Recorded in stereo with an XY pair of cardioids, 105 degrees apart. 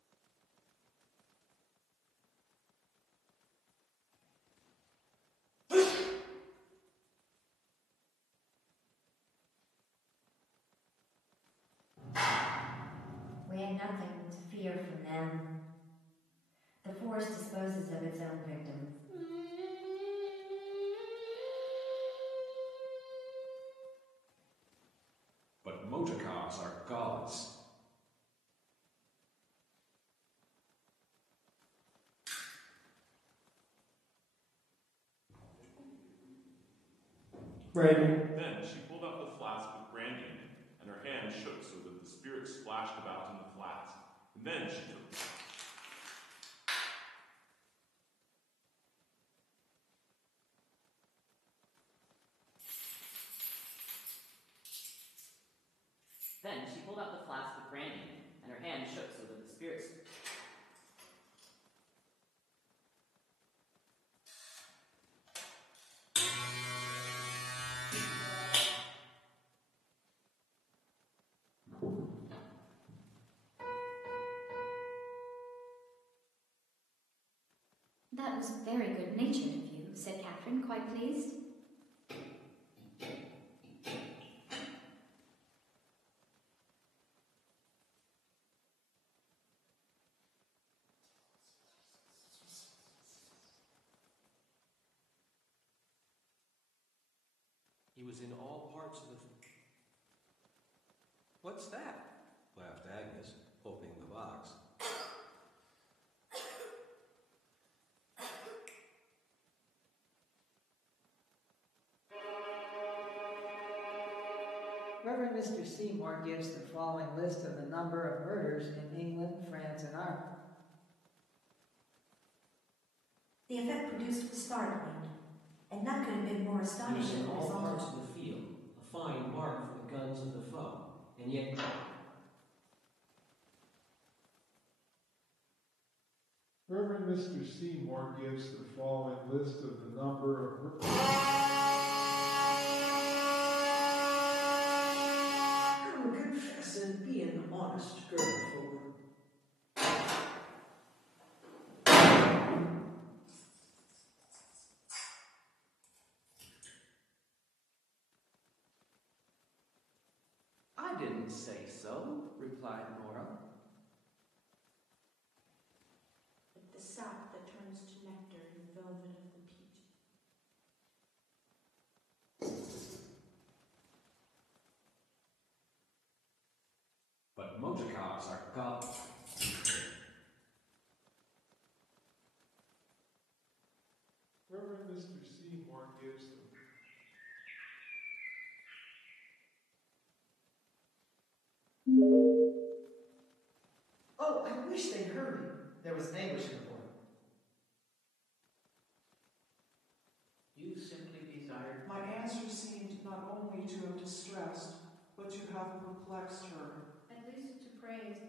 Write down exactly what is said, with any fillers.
We had nothing to fear from them. The force disposes of its own victims. But motor cars are gods. Brandy. Then she pulled out the flask with brandy in it, and her hand shook so that the spirit splashed about in the flask. And then she took it. Then she pulled out the flask with brandy, and her hand shook so that the spirits... That was very good-natured of you, said Catherine, quite pleased. He was in all parts of the... What's that? Laughed Agnes, opening the box. Reverend Mister Seymour gives the following list of the number of murders in England, France, and Ireland. The effect produced was startling, and none could have been more astonishing. He was in all parts of the field, a fine mark for the guns of the foe, and yet... Reverend Mister Seymour gives the following list of the number of... Confess and be an honest girl for I didn't say so, replied Nora. But the sap that turns to nectar in the velvet of the peach. But motor cars are god. Reverend Mister Seymour gives them. Oh, I wish they'd hurry. There was an anguish in the boy. You simply desired. My answer seemed not only to have distressed, but to have perplexed her. At least to praise.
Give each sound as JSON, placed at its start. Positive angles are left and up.
{"t": 5.7, "sound": "a sneeze", "azimuth_deg": -10, "distance_m": 0.9}
{"t": 12.0, "sound": "a clap", "azimuth_deg": 35, "distance_m": 1.3}
{"t": 13.5, "sound": "a woman speaking", "azimuth_deg": 25, "distance_m": 1.9}
{"t": 19.1, "sound": "singing", "azimuth_deg": -25, "distance_m": 0.5}
{"t": 25.6, "sound": "a man speaking", "azimuth_deg": -30, "distance_m": 0.7}
{"t": 32.3, "sound": "chewing", "azimuth_deg": -45, "distance_m": 0.9}
{"t": 35.3, "sound": "writing", "azimuth_deg": 15, "distance_m": 0.8}
{"t": 38.4, "sound": "a man speaking", "azimuth_deg": -50, "distance_m": 0.7}
{"t": 45.1, "sound": "crumpling", "azimuth_deg": -20, "distance_m": 0.5}
{"t": 46.7, "sound": "a clap", "azimuth_deg": -25, "distance_m": 1.7}
{"t": 52.6, "sound": "keys jangling", "azimuth_deg": -20, "distance_m": 1.2}
{"t": 56.4, "sound": "a man speaking", "azimuth_deg": 15, "distance_m": 0.5}
{"t": 60.0, "sound": "keys jangling", "azimuth_deg": 30, "distance_m": 1.6}
{"t": 64.3, "sound": "a camera shutter", "azimuth_deg": 40, "distance_m": 0.8}
{"t": 66.2, "sound": "a buzzer", "azimuth_deg": 45, "distance_m": 0.9}
{"t": 67.9, "sound": "a clunk", "azimuth_deg": -35, "distance_m": 0.9}
{"t": 71.7, "sound": "a crack", "azimuth_deg": -40, "distance_m": 1.1}
{"t": 73.6, "sound": "a piano", "azimuth_deg": -30, "distance_m": 0.9}
{"t": 78.1, "sound": "a woman speaking", "azimuth_deg": -65, "distance_m": 0.6}
{"t": 82.1, "sound": "ticking", "azimuth_deg": 20, "distance_m": 1.7}
{"t": 91.0, "sound": "whispering", "azimuth_deg": -70, "distance_m": 0.7}
{"t": 98.0, "sound": "a man speaking", "azimuth_deg": -15, "distance_m": 0.6}
{"t": 99.4, "sound": "a finger snap", "azimuth_deg": -45, "distance_m": 1.3}
{"t": 101.4, "sound": "a man speaking", "azimuth_deg": -5, "distance_m": 0.5}
{"t": 104.8, "sound": "a cough", "azimuth_deg": -50, "distance_m": 0.6}
{"t": 108.7, "sound": "a finger snap", "azimuth_deg": 5, "distance_m": 0.5}
{"t": 112.1, "sound": "a violin", "azimuth_deg": 10, "distance_m": 1.5}
{"t": 115.0, "sound": "a man speaking", "azimuth_deg": 45, "distance_m": 0.7}
{"t": 123.5, "sound": "a woman speaking", "azimuth_deg": 10, "distance_m": 1.5}
{"t": 126.8, "sound": "a man speaking", "azimuth_deg": -25, "distance_m": 0.8}
{"t": 131.5, "sound": "a microwave", "azimuth_deg": 45, "distance_m": 0.6}
{"t": 136.7, "sound": "a man speaking", "azimuth_deg": 60, "distance_m": 1.1}
{"t": 140.8, "sound": "a drill", "azimuth_deg": -15, "distance_m": 1.9}
{"t": 145.8, "sound": "a woman speaking", "azimuth_deg": 55, "distance_m": 1.7}
{"t": 148.2, "sound": "a guitar", "azimuth_deg": 65, "distance_m": 1.3}
{"t": 149.8, "sound": "a door slam", "azimuth_deg": 15, "distance_m": 1.9}
{"t": 153.3, "sound": "tearing paper", "azimuth_deg": 70, "distance_m": 1.8}
{"t": 155.8, "sound": "a crack", "azimuth_deg": -25, "distance_m": 1.5}
{"t": 160.8, "sound": "a woman speaking", "azimuth_deg": -50, "distance_m": 0.6}
{"t": 166.6, "sound": "a woman speaking", "azimuth_deg": -35, "distance_m": 1.2}
{"t": 172.4, "sound": "writing", "azimuth_deg": -10, "distance_m": 1.2}
{"t": 177.4, "sound": "a man speaking", "azimuth_deg": 65, "distance_m": 0.5}
{"t": 178.8, "sound": "a crack", "azimuth_deg": 0, "distance_m": 1.6}
{"t": 184.5, "sound": "a man speaking", "azimuth_deg": -5, "distance_m": 1.0}
{"t": 186.5, "sound": "a bird", "azimuth_deg": 25, "distance_m": 1.7}
{"t": 191.9, "sound": "an alarm", "azimuth_deg": 50, "distance_m": 1.7}
{"t": 194.2, "sound": "a man speaking", "azimuth_deg": 35, "distance_m": 1.9}
{"t": 200.6, "sound": "a man speaking", "azimuth_deg": 60, "distance_m": 1.7}
{"t": 201.8, "sound": "a woman speaking", "azimuth_deg": 25, "distance_m": 1.1}
{"t": 207.1, "sound": "a woman speaking", "azimuth_deg": 25, "distance_m": 1.4}